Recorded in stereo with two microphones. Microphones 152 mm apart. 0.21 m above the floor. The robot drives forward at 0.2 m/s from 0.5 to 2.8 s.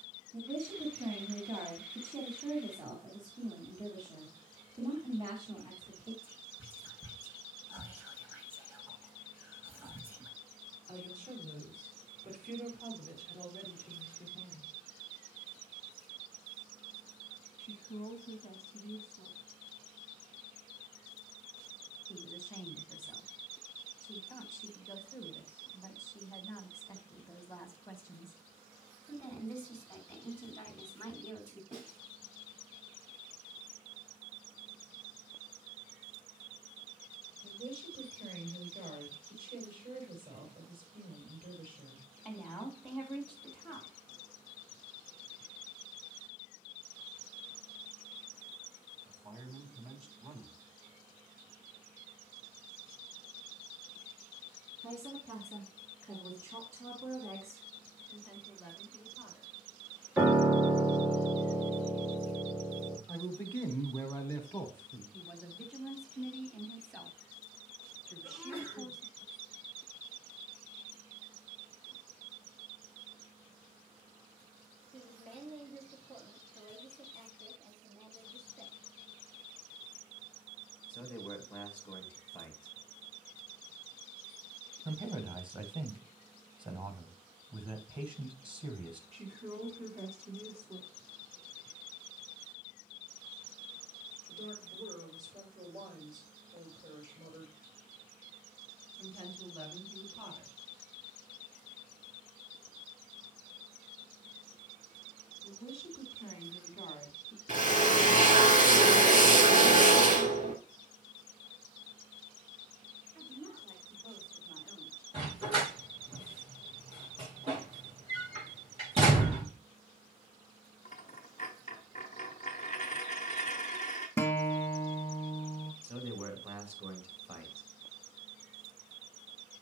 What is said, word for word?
The way she returned her regard, which she had assured herself of his feeling in Derbyshire, did not have national expectations. Alberta rose, but Fyodor Pavlovich had already changed his mind. She curled her best to do so. He was ashamed of herself. She thought she could go through with it, but she had not expected those last questions. And that in this respect, the ancient darkness might be able to repeat. The way she was carrying her regard, which she had assured herself of his feeling in Derbyshire. And now they have reached the top. The firemen commenced running. Rice on a platter, covered with chopped hard-boiled eggs, and sent to eleven to the father. I will begin where I left off. He was a vigilance committee in himself. Through sheer force of He was a man named his deportment, courageous and accurate as the matter of respect. So they were at last going to fight. From paradise, I think, said Otto, with that patient, serious. She curled her best to the slip. The dark blur of the spectral lines, old Clarish muttered. From ten to eleven, he was hotter. The way she was carrying her regard. Going to fight.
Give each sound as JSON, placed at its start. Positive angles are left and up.
{"t": 0.3, "sound": "a woman speaking", "side_deg": -35, "distance_m": 1.8}
{"t": 6.2, "sound": "whispering", "side_deg": -15, "distance_m": 2.0}
{"t": 10.9, "sound": "a woman speaking", "side_deg": -60, "distance_m": 4.0}
{"t": 17.6, "sound": "a woman speaking", "side_deg": 45, "distance_m": 1.3}
{"t": 22.1, "sound": "a woman speaking", "side_deg": 15, "distance_m": 1.5}
{"t": 29.1, "sound": "a woman speaking", "side_deg": 15, "distance_m": 2.5}
{"t": 31.7, "sound": "a snare drum", "side_deg": -45, "distance_m": 5.0}
{"t": 37.4, "sound": "a woman speaking", "side_deg": -75, "distance_m": 4.0}
{"t": 42.2, "sound": "a woman speaking", "side_deg": -5, "distance_m": 4.5}
{"t": 49.0, "sound": "a man speaking", "side_deg": -35, "distance_m": 1.8}
{"t": 54.8, "sound": "a woman speaking", "side_deg": -20, "distance_m": 2.5}
{"t": 58.1, "sound": "a woman speaking", "side_deg": -5, "distance_m": 3.5}
{"t": 60.2, "sound": "a piano", "side_deg": -10, "distance_m": 1.4}
{"t": 63.1, "sound": "a man speaking", "side_deg": 15, "distance_m": 1.0}
{"t": 65.1, "sound": "a woman speaking", "side_deg": 0, "distance_m": 1.0}
{"t": 68.2, "sound": "a sneeze", "side_deg": -15, "distance_m": 2.5}
{"t": 74.9, "sound": "a woman speaking", "side_deg": -40, "distance_m": 3.0}
{"t": 80.9, "sound": "a man speaking", "side_deg": 10, "distance_m": 1.3}
{"t": 84.8, "sound": "a man speaking", "side_deg": -35, "distance_m": 1.2}
{"t": 89.1, "sound": "a woman speaking", "side_deg": -45, "distance_m": 2.0}
{"t": 94.3, "sound": "a woman speaking", "side_deg": -70, "distance_m": 4.5}
{"t": 99.0, "sound": "a woman speaking", "side_deg": -35, "distance_m": 4.0}
{"t": 105.4, "sound": "a woman speaking", "side_deg": 40, "distance_m": 1.8}
{"t": 107.5, "sound": "a drill", "side_deg": -50, "distance_m": 1.3}
{"t": 113.2, "sound": "a woman speaking", "side_deg": -20, "distance_m": 5.5}
{"t": 115.1, "sound": "a dog barking", "side_deg": -40, "distance_m": 5.5}
{"t": 120.8, "sound": "a dropped coin", "side_deg": 50, "distance_m": 1.3}
{"t": 124.2, "sound": "a guitar", "side_deg": 15, "distance_m": 0.6}
{"t": 125.8, "sound": "a man speaking", "side_deg": -45, "distance_m": 1.7}